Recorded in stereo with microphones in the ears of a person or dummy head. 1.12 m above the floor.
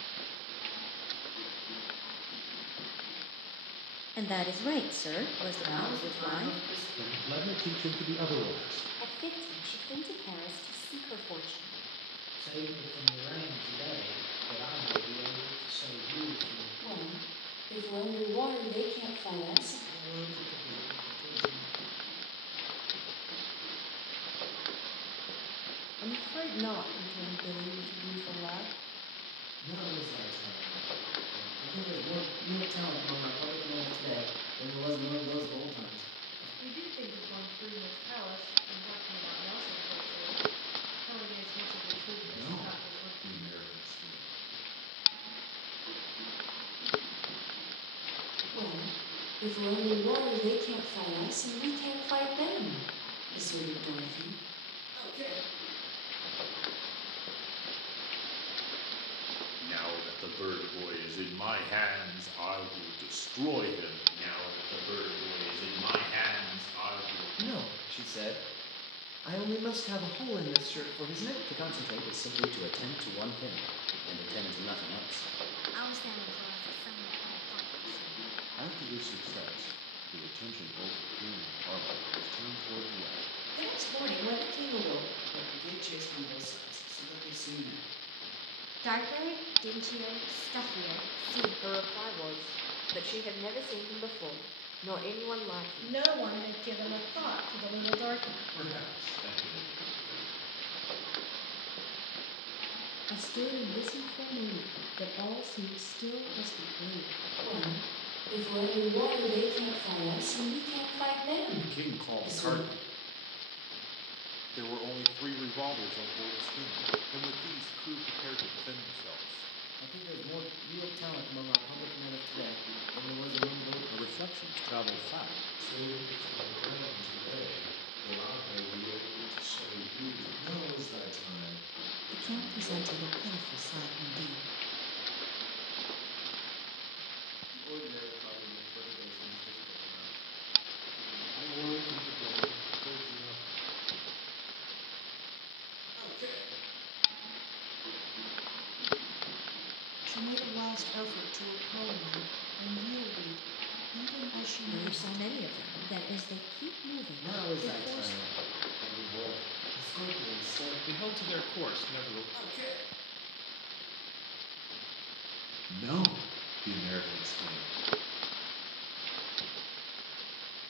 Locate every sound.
4.2 s a woman speaking: 5° left (ahead or behind), 0.6 m
5.6 s a man speaking: 55° right (ahead or behind), 2 m
7.0 s a man speaking: 30° right (ahead or behind), 0.9 m
9.0 s a woman speaking: 20° left (ahead or behind), 1.0 m
12.4 s a man speaking: 5° left (ahead or behind), 1.8 m
16.8 s a woman speaking: 25° left (ahead or behind), 2.5 m
19.9 s a man speaking: 40° right (ahead or behind), 0.8 m
26.0 s a woman speaking: 5° left (ahead or behind), 0.7 m
29.6 s a man speaking: 40° left (ahead or behind), 2 m
31.6 s a man speaking: 80° right, 3 m
36.6 s a woman speaking: 60° right (ahead or behind), 1.4 m
42.2 s a man speaking: 55° right (ahead or behind), 1.2 m
48.5 s a woman speaking: 75° right (ahead or behind), 1.8 m
55.0 s a man speaking: 70° right (ahead or behind), 2.5 m
59.6 s a man speaking: 20° right (ahead or behind), 0.8 m
64.1 s a man speaking: 45° right (ahead or behind), 3 m
67.4 s a man speaking: centre (ahead or behind), 0.9 m
71.5 s a man speaking: 30° left (ahead or behind), 0.6 m
75.7 s a woman speaking: 60° right (ahead or behind), 0.8 m
78.6 s a man speaking: 30° right (ahead or behind), 0.6 m
83.6 s a woman speaking: 75° right (ahead or behind), 1.7 m
85.5 s a man speaking: 65° right (ahead or behind), 3 m
88.8 s a woman speaking: 55° right (ahead or behind), 1.1 m
91.6 s a woman speaking: 5° left (ahead or behind), 0.8 m
95.8 s a woman speaking: 45° right (ahead or behind), 1.2 m
98.5 s a man speaking: 10° left (ahead or behind), 1.9 m
103.1 s a woman speaking: 40° left (ahead or behind), 0.6 m
107.4 s a woman speaking: 50° right (ahead or behind), 4 m
111.6 s a man speaking: 60° left (ahead or behind), 1.0 m
114.6 s a man speaking: centre (ahead or behind), 0.7 m
119.8 s a man speaking: 65° left (ahead or behind), 0.9 m
123.9 s a man speaking: 65° left (ahead or behind), 0.6 m
125.6 s a man speaking: 80° right, 3.5 m
130.3 s a man speaking: 80° right, 3 m
132.1 s a woman speaking: 25° right (ahead or behind), 0.6 m
137.5 s a man speaking: 70° right (ahead or behind), 1.8 m
141.3 s a man speaking: 15° left (ahead or behind), 2 m
145.9 s a man speaking: 80° right, 4 m
150.1 s a woman speaking: 80° right, 0.8 m
154.7 s a woman speaking: 50° left (ahead or behind), 0.5 m
157.2 s a man speaking: 10° right (ahead or behind), 1.8 m
160.9 s a man speaking: 25° left (ahead or behind), 0.7 m
162.3 s a man speaking: 45° left (ahead or behind), 1.4 m
165.7 s a man speaking: 45° right (ahead or behind), 0.7 m